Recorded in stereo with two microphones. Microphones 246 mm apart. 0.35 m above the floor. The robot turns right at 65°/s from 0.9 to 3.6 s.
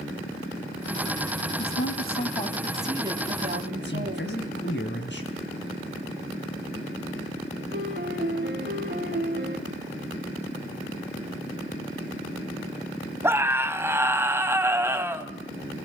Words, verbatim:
As long as somehow succeeded without reserves. Very weird.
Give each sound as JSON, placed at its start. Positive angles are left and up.
{"t": 1.6, "sound": "a woman speaking", "azimuth_deg": 100, "distance_m": 2.5}
{"t": 3.9, "sound": "a man speaking", "side_deg": 50, "distance_m": 2.5}
{"t": 7.7, "sound": "a piano", "side_deg": -45, "distance_m": 2.0}
{"t": 13.2, "sound": "a scream", "side_deg": -10, "distance_m": 1.9}